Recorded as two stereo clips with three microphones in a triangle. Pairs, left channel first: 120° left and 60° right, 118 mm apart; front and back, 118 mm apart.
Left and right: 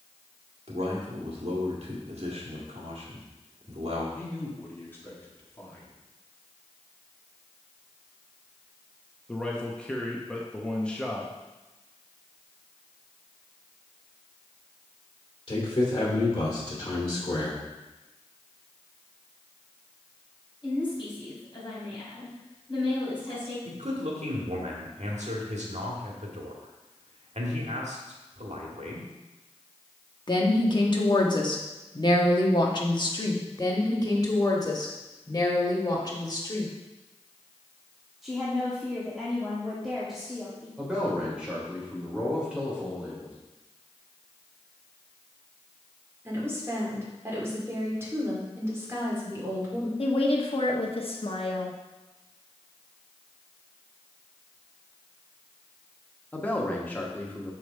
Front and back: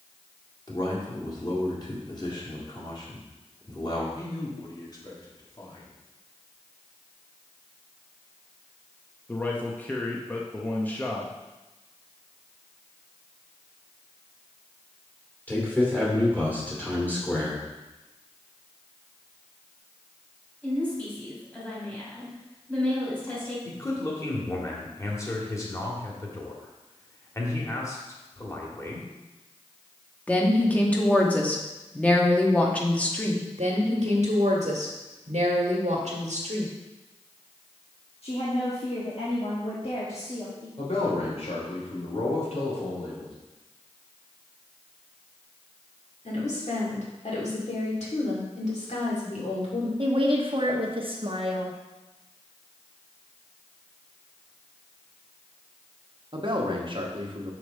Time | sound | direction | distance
0.7 | a man speaking | 45° right | 1.9 m
4.2 | a man speaking | 50° left | 1.7 m
9.3 | a man speaking | 55° left | 0.8 m
15.5 | a man speaking | 75° left | 2.5 m
20.6 | a woman speaking | 75° left | 3.5 m
23.6 | a man speaking | 60° right | 1.5 m
30.3 | a woman speaking | 75° left | 1.1 m
33.6 | a woman speaking | 175° left | 1.5 m
38.2 | a woman speaking | 30° left | 1.2 m
40.8 | a man speaking | 20° left | 3 m
46.2 | a woman speaking | 10° left | 2 m
50.0 | a woman speaking | 145° left | 1.0 m
56.3 | a man speaking | 170° right | 1.0 m